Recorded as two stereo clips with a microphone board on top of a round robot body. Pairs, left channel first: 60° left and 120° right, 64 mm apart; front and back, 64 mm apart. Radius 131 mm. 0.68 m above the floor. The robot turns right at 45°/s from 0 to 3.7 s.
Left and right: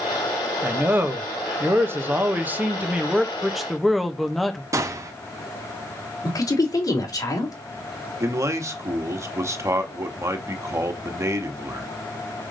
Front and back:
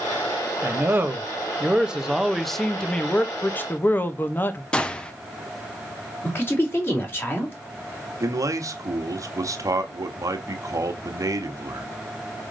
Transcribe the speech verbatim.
I know. Yours has always seemed to me work which the world will not... What could you be thinking of, child? In lay schools was taught what might be called the native learning.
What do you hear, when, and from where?
0.6 s a man speaking: 170° right, 1.1 m; by 4.6 s 30° right, 1.1 m
4.7 s a gunshot: 75° right, 0.5 m
6.2 s a woman speaking: 55° left, 2.5 m
8.2 s a man speaking: 155° right, 1.3 m